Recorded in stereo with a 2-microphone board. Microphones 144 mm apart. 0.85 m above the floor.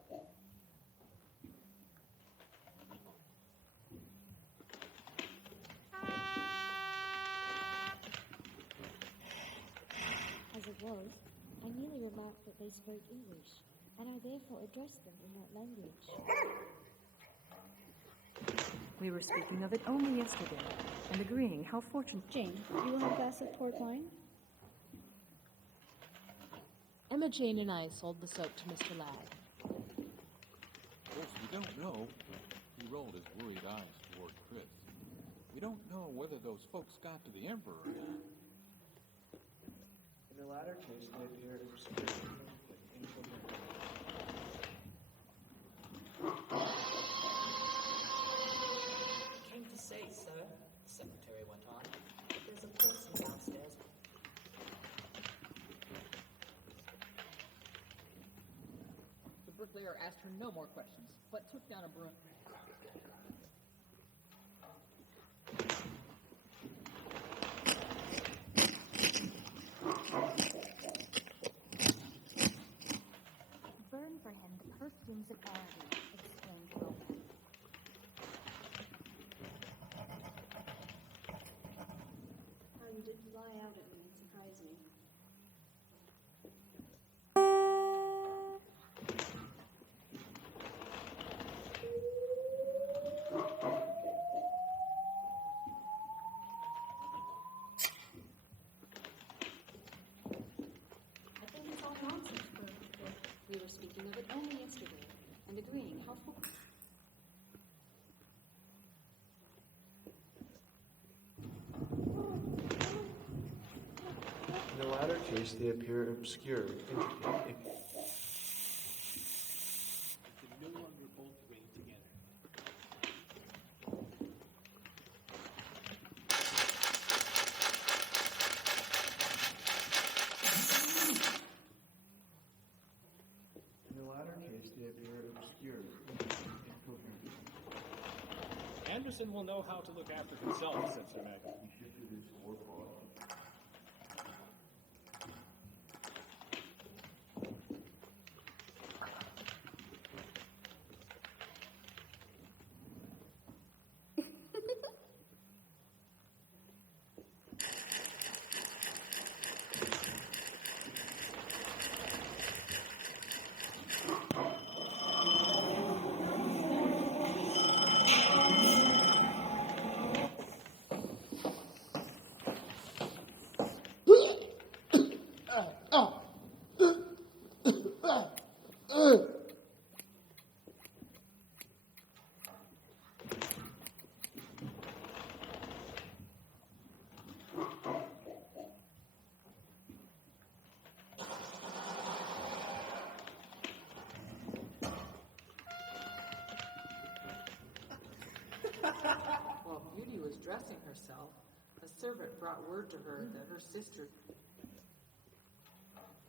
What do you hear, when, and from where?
5.9 s a trumpet: centre (ahead or behind), 1.0 m
9.2 s breathing: 60° left (ahead or behind), 1.7 m
10.5 s a woman speaking: 40° left (ahead or behind), 0.8 m
16.1 s a dog barking: 80° left, 1.9 m
19.0 s a woman speaking: 15° right (ahead or behind), 0.8 m
22.3 s a woman speaking: 50° right (ahead or behind), 0.8 m
27.1 s a woman speaking: 35° right (ahead or behind), 0.5 m
31.1 s a man speaking: 40° right (ahead or behind), 0.7 m
37.8 s hammering: 60° right (ahead or behind), 6.5 m
40.3 s a man speaking: 55° right (ahead or behind), 3.5 m
46.5 s a scream: 35° right (ahead or behind), 7.5 m
49.3 s a man speaking: 50° right (ahead or behind), 3.5 m
52.8 s breaking glass: 80° right, 1.9 m
59.5 s a man speaking: 30° left (ahead or behind), 0.8 m
62.2 s whispering: 20° left (ahead or behind), 5.5 m
67.4 s scissors: 60° right (ahead or behind), 0.7 m
73.8 s a woman speaking: 25° left (ahead or behind), 1.0 m
79.4 s writing: 60° right (ahead or behind), 2 m
82.8 s a woman speaking: 30° right (ahead or behind), 3 m
87.4 s a guitar: 15° right (ahead or behind), 0.9 m
91.8 s an explosion: 40° right (ahead or behind), 4.5 m
97.8 s a thud: 75° right (ahead or behind), 1.4 m
101.4 s a woman speaking: 45° left (ahead or behind), 3.5 m
103.5 s a woman speaking: 40° right (ahead or behind), 2.0 m
106.4 s a crack: 10° right (ahead or behind), 8 m
111.4 s a bird: 65° right (ahead or behind), 1.9 m
114.7 s a man speaking: 5° right (ahead or behind), 2.5 m
117.6 s frying: 50° right (ahead or behind), 0.6 m
120.3 s a man speaking: 55° right (ahead or behind), 2 m
126.3 s a rattle: 5° left (ahead or behind), 1.1 m
130.4 s a zipper: 45° left (ahead or behind), 3.5 m
133.9 s a man speaking: 80° right, 4 m
138.9 s a man speaking: 55° right (ahead or behind), 1.5 m
141.6 s a man speaking: 20° right (ahead or behind), 4.5 m
143.2 s tapping: 65° right (ahead or behind), 5.5 m
149.0 s a clap: 80° right, 6 m
154.2 s a giggle: 15° left (ahead or behind), 1.1 m
157.6 s a rattle: 65° left (ahead or behind), 3.5 m
164.3 s a phone ringing: 50° left (ahead or behind), 0.9 m
170.4 s footsteps: 45° left (ahead or behind), 2.5 m; by 173.8 s 25° right (ahead or behind), 1.4 m
174.1 s a shout: 30° left (ahead or behind), 0.6 m
178.4 s scissors: 10° left (ahead or behind), 0.8 m
184.6 s a cupboard door: 25° left (ahead or behind), 0.9 m
191.2 s sawing: 35° right (ahead or behind), 9.5 m
194.1 s a drawer: 20° right (ahead or behind), 9 m
195.7 s a trumpet: 30° left (ahead or behind), 0.9 m
197.6 s laughter: 65° right (ahead or behind), 2 m
199.6 s a woman speaking: 30° right (ahead or behind), 3 m
203.1 s breathing: 30° right (ahead or behind), 3.5 m